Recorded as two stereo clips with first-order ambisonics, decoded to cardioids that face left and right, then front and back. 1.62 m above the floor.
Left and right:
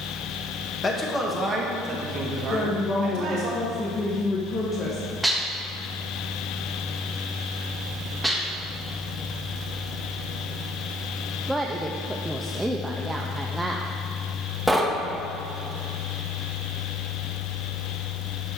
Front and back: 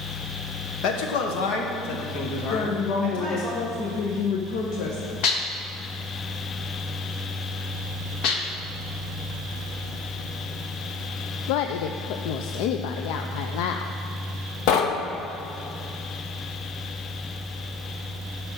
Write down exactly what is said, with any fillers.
That's too close, Larry. Very wrong. I think he would protest it. But it didn't put most anybody out like that.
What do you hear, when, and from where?
0.8 s a man speaking: 20° left, 1.4 m; by 3.5 s 35° right, 4 m
2.5 s a woman speaking: 25° left, 1.4 m
5.2 s dishes clattering: straight ahead, 1.4 m
11.5 s a woman speaking: 5° right, 0.5 m
14.7 s knocking: straight ahead, 0.9 m